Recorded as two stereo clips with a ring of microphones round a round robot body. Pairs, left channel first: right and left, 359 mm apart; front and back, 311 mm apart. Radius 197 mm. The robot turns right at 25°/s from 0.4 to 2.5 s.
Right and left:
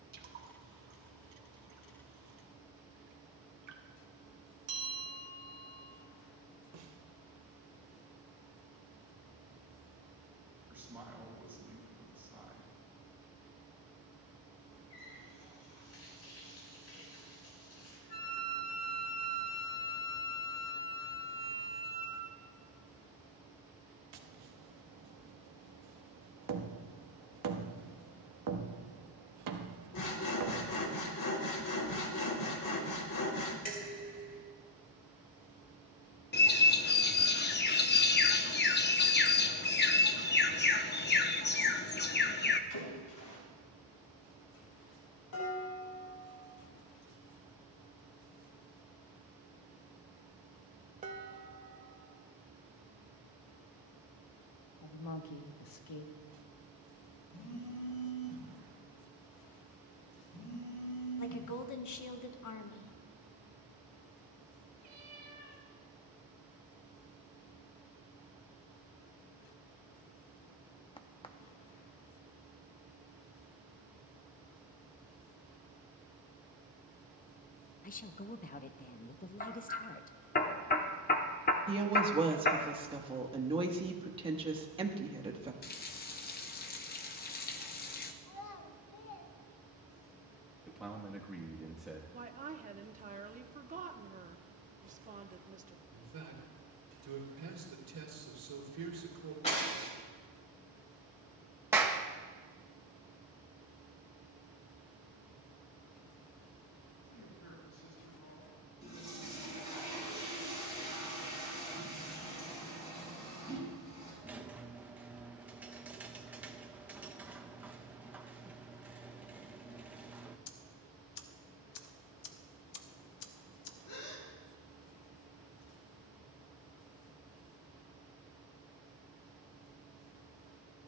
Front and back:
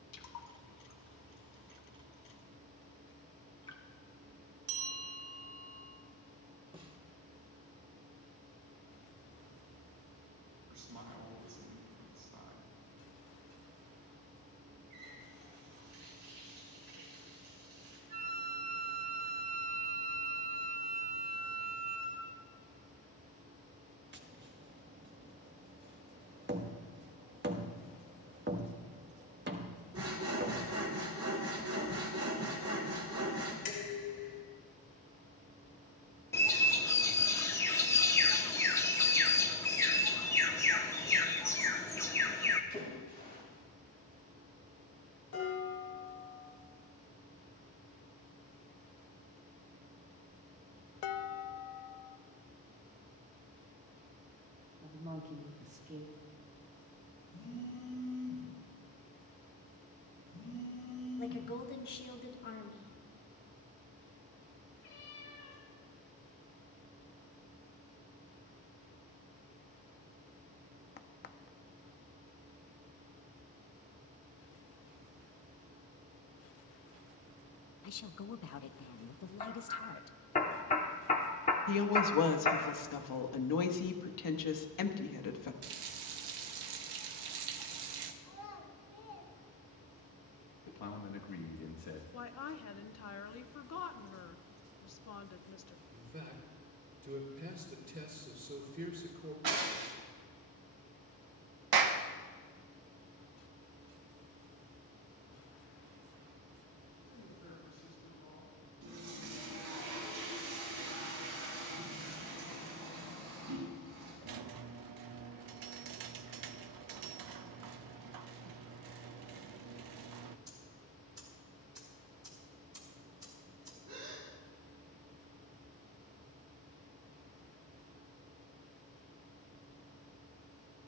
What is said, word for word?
Monkey escape. Like a golden shielded army. I shall go about it then with the lightest heart. He always was Missus Snuffle, a noisy, pretentious, empty-headed fellow. The plowman agreed and said, "Why, I had entirely forgotten her," responded Mister In fact, to have passed the tests of so fierce a corporal...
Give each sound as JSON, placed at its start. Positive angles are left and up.
{"t": 0.1, "sound": "a splash", "azimuth_deg": 25, "distance_m": 1.5}
{"t": 4.7, "sound": "a bell", "azimuth_deg": 140, "distance_m": 3.0}
{"t": 6.7, "sound": "a snare drum", "azimuth_deg": 105, "distance_m": 1.3}
{"t": 10.7, "sound": "a man speaking", "azimuth_deg": 175, "distance_m": 4.0}
{"t": 14.9, "sound": "a running tap", "azimuth_deg": -140, "distance_m": 4.5}
{"t": 18.1, "sound": "a flute", "azimuth_deg": -140, "distance_m": 5.0}
{"t": 24.1, "sound": "tapping", "azimuth_deg": 125, "distance_m": 1.3}
{"t": 29.9, "sound": "sawing", "azimuth_deg": -125, "distance_m": 1.4}
{"t": 33.6, "sound": "dishes clattering", "azimuth_deg": -25, "distance_m": 2.5}
{"t": 36.3, "sound": "a bird", "azimuth_deg": -70, "distance_m": 0.7}
{"t": 42.7, "sound": "a splash", "azimuth_deg": -75, "distance_m": 6.0}
{"t": 45.3, "sound": "dishes clattering", "azimuth_deg": -50, "distance_m": 6.5}
{"t": 51.0, "sound": "dishes clattering", "azimuth_deg": 20, "distance_m": 0.5}
{"t": 54.8, "sound": "a woman speaking", "azimuth_deg": -110, "distance_m": 1.2}
{"t": 57.3, "sound": "a phone buzzing", "azimuth_deg": -45, "distance_m": 4.5}
{"t": 61.2, "sound": "a woman speaking", "azimuth_deg": -55, "distance_m": 1.2}
{"t": 64.8, "sound": "a cat meowing", "azimuth_deg": 25, "distance_m": 5.5}
{"t": 71.0, "sound": "a crack", "azimuth_deg": -25, "distance_m": 0.7}
{"t": 77.8, "sound": "a woman speaking", "azimuth_deg": -25, "distance_m": 0.6}
{"t": 79.4, "sound": "hammering", "azimuth_deg": -50, "distance_m": 0.6}
{"t": 81.7, "sound": "a woman speaking", "azimuth_deg": 15, "distance_m": 1.3}
{"t": 85.6, "sound": "a running tap", "azimuth_deg": -155, "distance_m": 0.7}
{"t": 88.2, "sound": "a child speaking", "azimuth_deg": -45, "distance_m": 1.3}
{"t": 90.7, "sound": "a man speaking", "azimuth_deg": 0, "distance_m": 1.2}
{"t": 92.1, "sound": "a woman speaking", "azimuth_deg": 25, "distance_m": 0.9}
{"t": 95.9, "sound": "a man speaking", "azimuth_deg": 120, "distance_m": 2.5}
{"t": 99.4, "sound": "breaking glass", "azimuth_deg": -165, "distance_m": 3.5}
{"t": 101.7, "sound": "a clap", "azimuth_deg": 175, "distance_m": 1.0}
{"t": 107.0, "sound": "a man speaking", "azimuth_deg": -50, "distance_m": 6.5}
{"t": 108.8, "sound": "a toilet flushing", "azimuth_deg": -160, "distance_m": 6.5}
{"t": 114.2, "sound": "a squeak", "azimuth_deg": 175, "distance_m": 0.6}
{"t": 120.5, "sound": "ticking", "azimuth_deg": -100, "distance_m": 0.9}
{"t": 123.9, "sound": "a gasp", "azimuth_deg": -135, "distance_m": 3.0}